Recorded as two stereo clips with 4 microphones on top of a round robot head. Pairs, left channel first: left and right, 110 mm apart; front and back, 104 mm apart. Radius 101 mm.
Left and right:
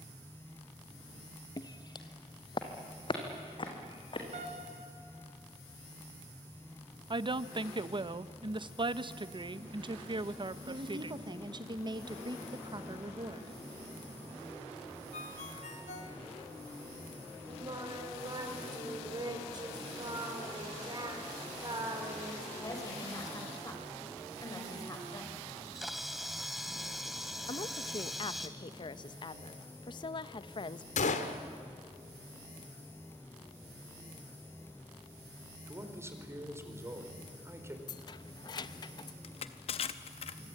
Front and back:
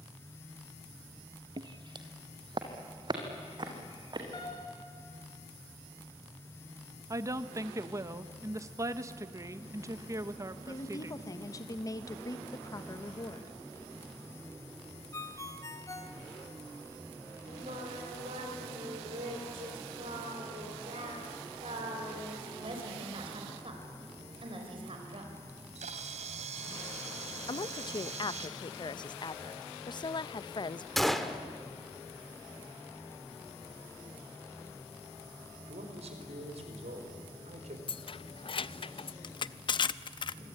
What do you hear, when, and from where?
1.6 s footsteps: 140° left, 1.5 m; by 4.2 s 135° left, 5.5 m
4.3 s a piano: 60° right, 3 m
7.1 s a woman speaking: 125° right, 0.9 m
10.7 s a woman speaking: 50° right, 1.4 m
15.1 s a ringtone: 60° left, 1.9 m
17.5 s singing: 140° right, 4 m
22.6 s a woman speaking: 145° left, 4 m
25.5 s a camera shutter: straight behind, 2.0 m
27.5 s a woman speaking: 45° left, 0.6 m
31.0 s a gunshot: 85° left, 1.6 m
35.7 s a man speaking: 155° right, 4 m
37.9 s keys jangling: 35° left, 0.6 m
39.2 s crushing: 45° left, 0.6 m